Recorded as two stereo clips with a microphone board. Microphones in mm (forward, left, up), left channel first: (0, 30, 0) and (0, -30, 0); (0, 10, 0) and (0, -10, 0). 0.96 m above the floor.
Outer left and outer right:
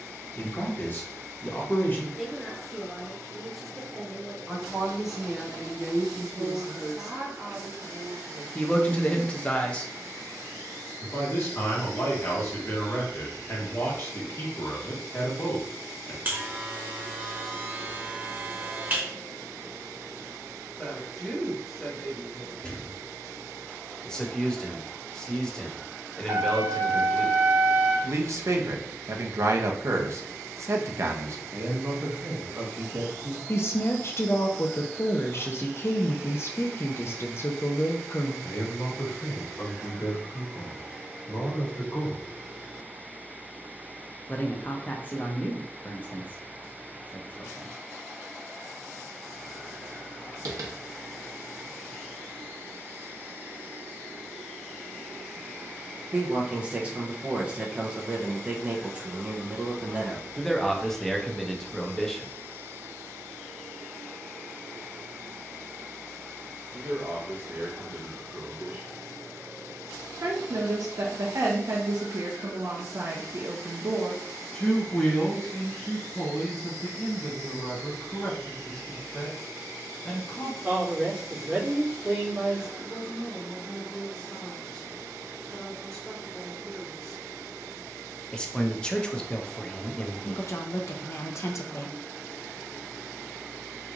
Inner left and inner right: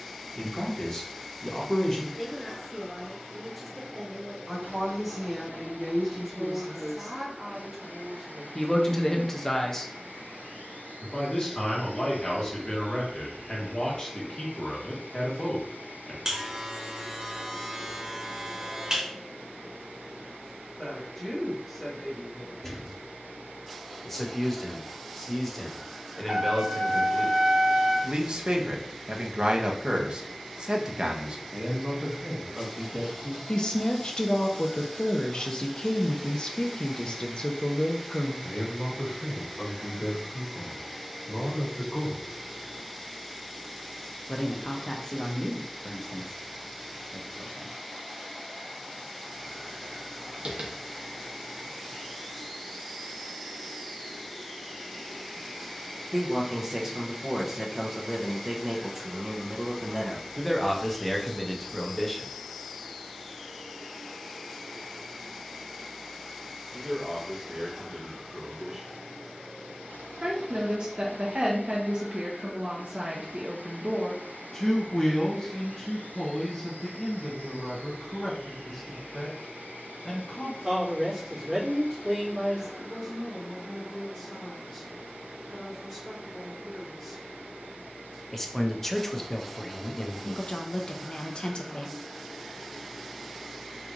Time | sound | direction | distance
0.3 | a man speaking | 30° left (ahead or behind) | 1.1 m
2.1 | a woman speaking | 5° right (ahead or behind) | 0.9 m
4.5 | a woman speaking | 5° right (ahead or behind) | 1.3 m
6.2 | a woman speaking | 15° right (ahead or behind) | 1.7 m
8.6 | a man speaking | 20° left (ahead or behind) | 0.6 m
11.0 | a man speaking | 45° left (ahead or behind) | 1.2 m
16.2 | a buzzer | 30° right (ahead or behind) | 0.8 m
20.8 | a woman speaking | 5° left (ahead or behind) | 1.4 m
22.6 | a thud | 20° left (ahead or behind) | 2 m
24.0 | a man speaking | 10° left (ahead or behind) | 0.9 m
26.3 | a trumpet | 60° right (ahead or behind) | 1.3 m
28.0 | a man speaking | 55° right (ahead or behind) | 0.6 m
31.5 | a man speaking | 45° right (ahead or behind) | 1.1 m
33.5 | a woman speaking | 45° left (ahead or behind) | 0.5 m
38.4 | a man speaking | 55° left (ahead or behind) | 1.3 m
44.3 | a man speaking | 30° left (ahead or behind) | 0.6 m
50.5 | tapping | 75° right (ahead or behind) | 0.8 m
56.1 | a man speaking | 25° right (ahead or behind) | 0.7 m
60.4 | a man speaking | 5° left (ahead or behind) | 0.6 m
66.7 | a man speaking | 40° right (ahead or behind) | 0.9 m
70.2 | a woman speaking | 60° right (ahead or behind) | 0.7 m
74.5 | a man speaking | 15° left (ahead or behind) | 0.9 m
80.6 | a man speaking | 15° right (ahead or behind) | 1.9 m
82.8 | a woman speaking | 15° left (ahead or behind) | 1.6 m
88.3 | a man speaking | 15° left (ahead or behind) | 0.5 m
90.2 | a woman speaking | 55° left (ahead or behind) | 0.6 m